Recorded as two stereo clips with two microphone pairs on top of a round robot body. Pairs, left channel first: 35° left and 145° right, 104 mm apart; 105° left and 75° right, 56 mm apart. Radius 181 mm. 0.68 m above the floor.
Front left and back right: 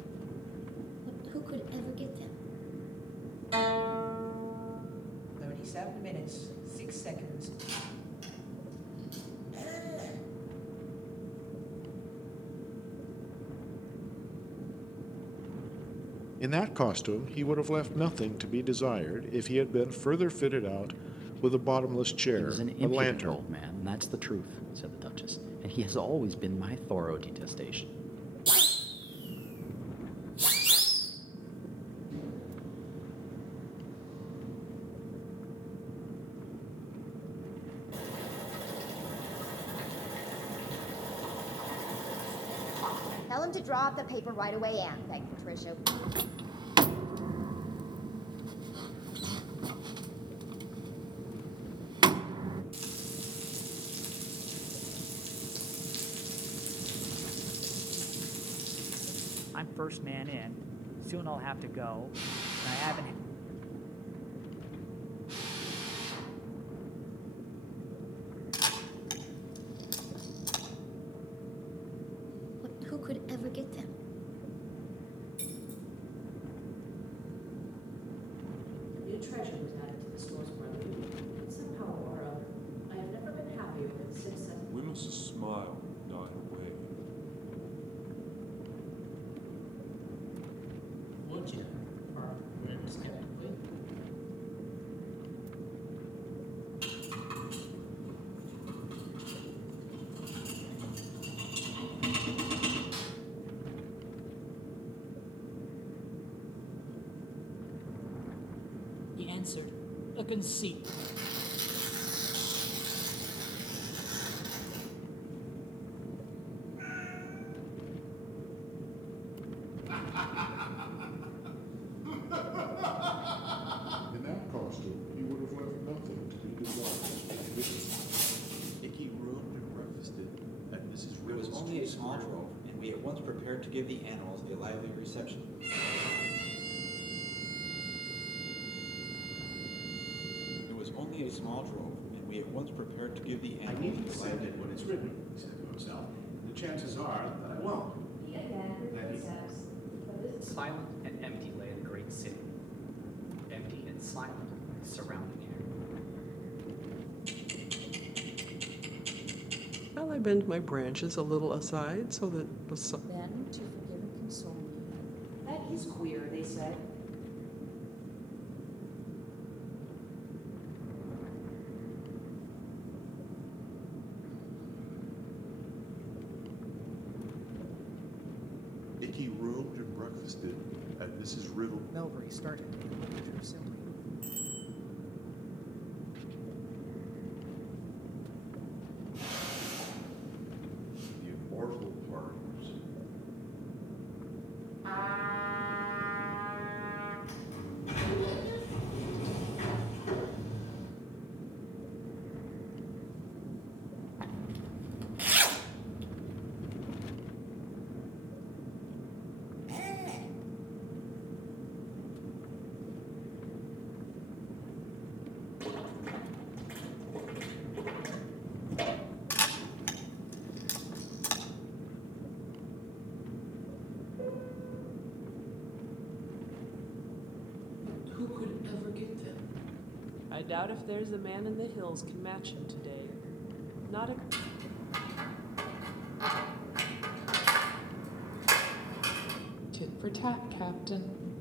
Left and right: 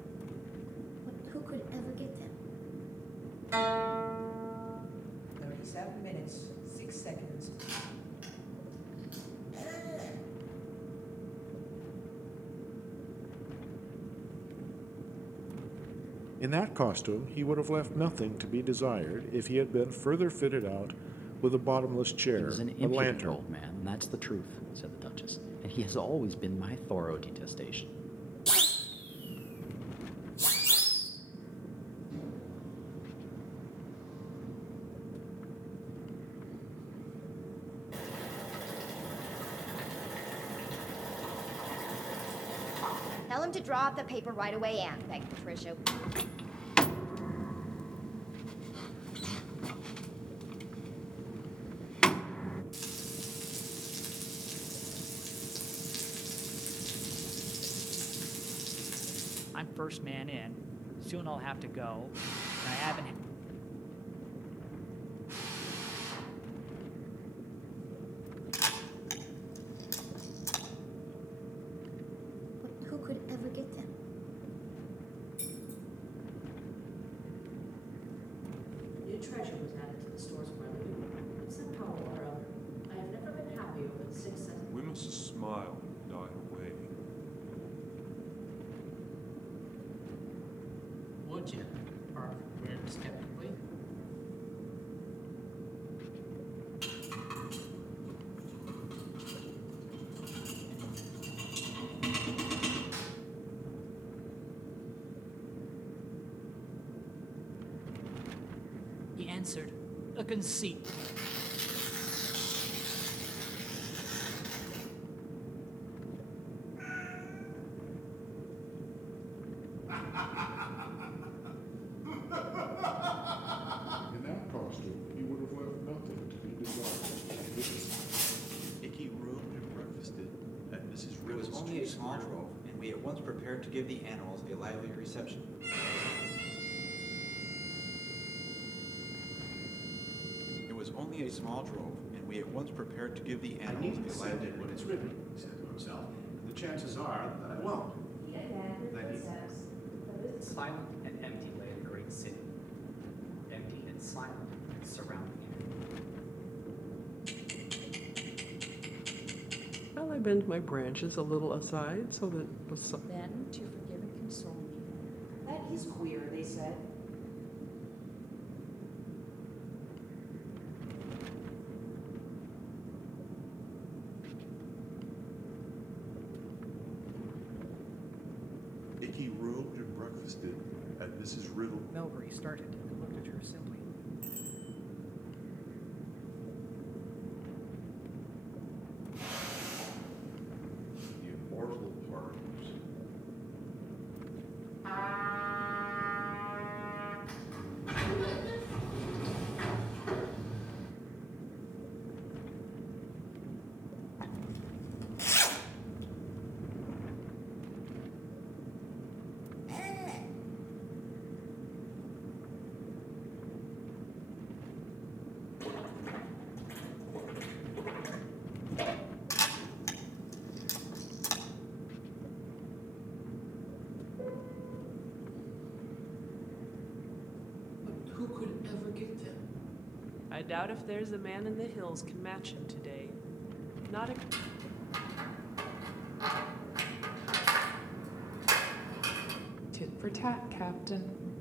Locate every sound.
1.1 s a man speaking: 120° right, 1.9 m
3.5 s a guitar: 120° right, 4.5 m
5.4 s a woman speaking: 135° left, 4.5 m
7.6 s a camera shutter: 140° right, 9 m
9.5 s a squeak: 165° right, 4 m
16.4 s a man speaking: 60° right, 0.6 m
22.4 s a man speaking: 155° left, 0.7 m
28.5 s a siren: straight behind, 2.5 m; by 31.1 s 135° left, 4.5 m
32.1 s a microwave: 150° right, 9.5 m
37.9 s boiling: 160° right, 5.5 m
43.3 s a woman speaking: 20° left, 0.9 m
45.9 s a door slam: 175° left, 0.5 m
52.7 s frying: 170° right, 3.5 m
59.5 s a man speaking: 170° right, 0.6 m
62.1 s a drill: 125° right, 8.5 m
68.5 s a camera shutter: 85° left, 1.8 m
72.6 s a man speaking: 65° right, 1.4 m
75.4 s keys jangling: 150° left, 4 m
79.0 s a woman speaking: 175° right, 9.5 m
84.7 s a man speaking: 155° right, 1.4 m
91.3 s a man speaking: 10° left, 3.5 m
96.8 s a rattle: 170° right, 9 m
102.9 s a snare drum: 115° right, 5.5 m
109.2 s a man speaking: 5° left, 1.0 m
110.8 s tearing paper: 175° left, 3 m
116.8 s a cat meowing: 170° right, 4 m
119.9 s laughter: 110° right, 9 m
124.1 s a man speaking: 160° left, 2 m
126.6 s running footsteps: 175° left, 6 m; by 128.7 s 165° right, 6 m
128.8 s a man speaking: 175° right, 2.5 m
131.3 s a man speaking: 160° right, 2.5 m
135.6 s a violin: 120° right, 3.5 m
140.7 s a man speaking: 25° left, 1.2 m
143.7 s a man speaking: 165° right, 8 m
148.2 s a woman speaking: 95° right, 5 m
150.4 s a man speaking: 145° left, 4 m
157.3 s ticking: 170° right, 2 m
160.0 s a woman speaking: 145° left, 0.9 m
163.1 s a woman speaking: 175° left, 1.6 m
165.4 s a woman speaking: 80° right, 3 m
179.0 s a man speaking: 95° right, 1.6 m
181.9 s a man speaking: 130° right, 1.1 m
184.2 s a bicycle bell: 120° right, 5 m
189.1 s a whoosh: 145° right, 9 m
191.2 s a man speaking: 165° left, 4.5 m
194.8 s a trumpet: straight behind, 6.5 m
197.3 s a sliding door: 30° left, 2 m
204.2 s a zipper: 145° left, 1.2 m
209.7 s a squeak: 160° right, 1.7 m
215.6 s a rattle: 145° left, 8.5 m
219.3 s a camera shutter: 110° left, 2 m
224.2 s a piano: 135° right, 3 m
227.8 s a man speaking: 160° right, 9.5 m
230.3 s a woman speaking: 165° right, 1.0 m
234.3 s scissors: 85° right, 1.6 m
239.7 s a woman speaking: 80° left, 1.4 m